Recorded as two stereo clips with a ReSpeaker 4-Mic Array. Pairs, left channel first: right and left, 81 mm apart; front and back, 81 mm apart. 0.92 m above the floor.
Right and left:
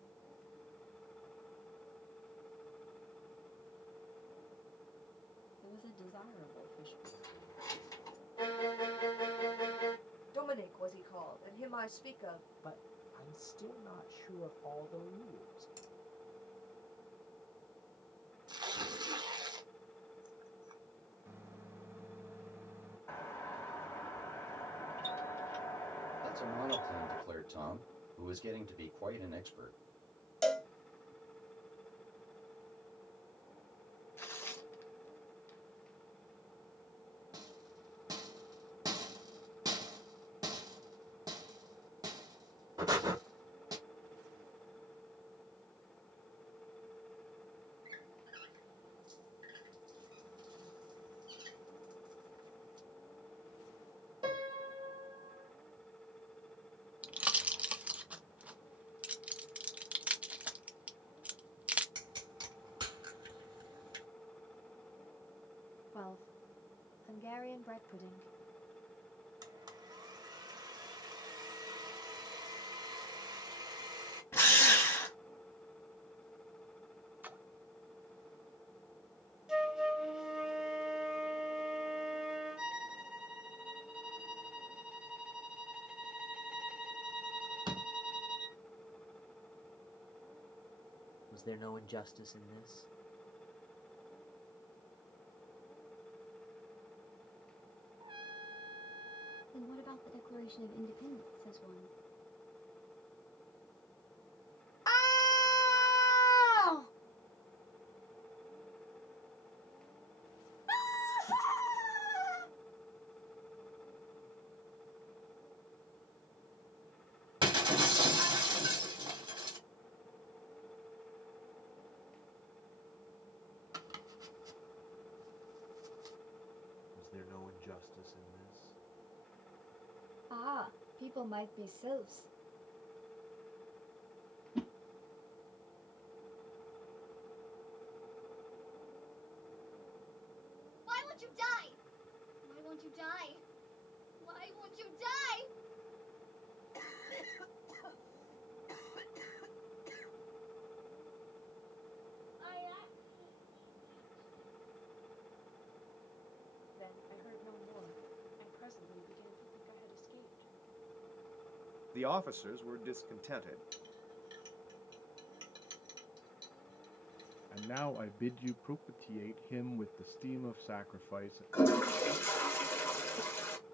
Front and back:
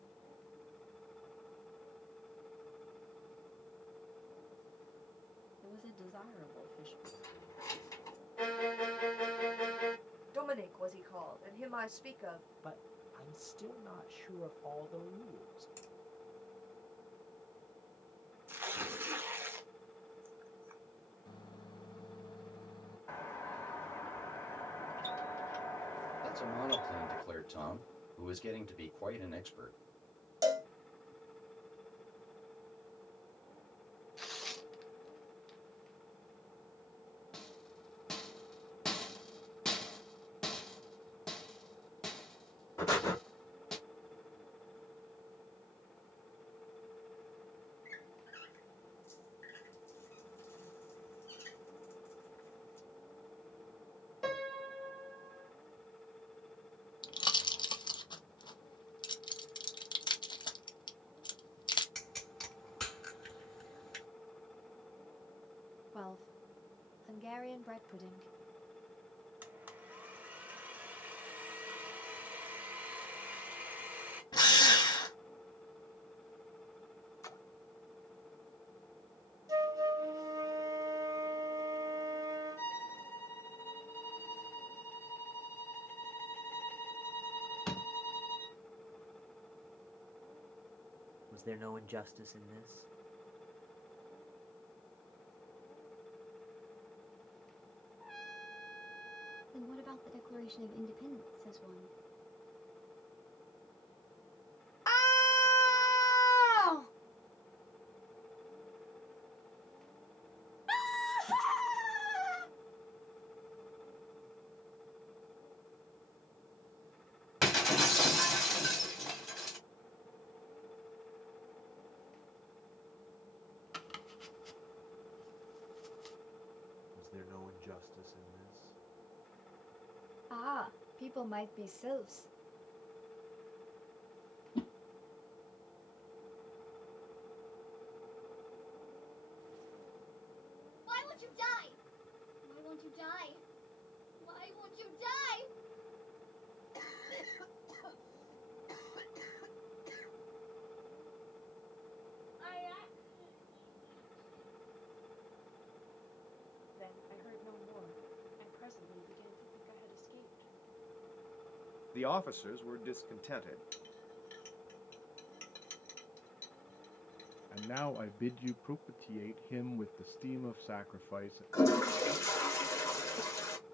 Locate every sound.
5.6 s a woman speaking: 75° right, 1.2 m
7.0 s keys jangling: 45° right, 1.5 m
8.4 s a violin: 75° right, 1.5 m
10.3 s a woman speaking: 100° right, 1.5 m
12.6 s a man speaking: 90° right, 0.8 m
15.8 s a finger snap: 60° left, 2 m
18.5 s tearing paper: 120° left, 0.5 m
21.2 s a microwave: 30° left, 0.5 m
23.1 s a doorbell: 45° right, 1.8 m
26.2 s a man speaking: 85° left, 2.0 m
30.4 s a cowbell: 170° right, 0.6 m
34.2 s tearing paper: 85° right, 0.6 m
37.3 s a rattle: 85° left, 1.0 m
42.8 s breathing: 60° left, 1.6 m
47.9 s a squeak: 60° left, 0.7 m
54.2 s a piano: 90° left, 1.4 m
57.0 s a pop: 20° left, 0.5 m
62.0 s a pop: 85° left, 1.7 m
65.9 s a woman speaking: 90° right, 0.7 m
69.4 s a blender: 115° left, 0.9 m
74.3 s a drill: 30° right, 1.3 m
77.2 s a splash: 30° left, 0.5 m
79.5 s a flute: 175° left, 0.6 m
82.6 s a violin: 20° left, 0.6 m
87.7 s a door slam: 85° left, 0.9 m
91.3 s a man speaking: 115° right, 0.7 m
98.0 s a trumpet: 90° left, 0.6 m
99.5 s a woman speaking: 90° right, 1.5 m
104.9 s a scream: 50° right, 1.3 m
110.7 s laughter: 80° right, 0.8 m
117.4 s breaking glass: 90° left, 2.0 m
123.7 s chopping: 90° left, 0.6 m
127.0 s a man speaking: 140° right, 1.0 m
130.3 s a woman speaking: 100° left, 1.3 m
134.6 s a whoosh: 10° left, 0.8 m
140.9 s a shout: 5° left, 1.1 m
146.7 s a cough: 35° right, 0.9 m
152.4 s a child speaking: 80° left, 1.7 m
156.8 s a woman speaking: 55° right, 1.5 m
161.9 s a man speaking: 55° left, 0.6 m
163.7 s a clink: 65° left, 1.7 m
167.5 s a man speaking: 40° right, 0.5 m
171.5 s a toilet flushing: 40° right, 0.8 m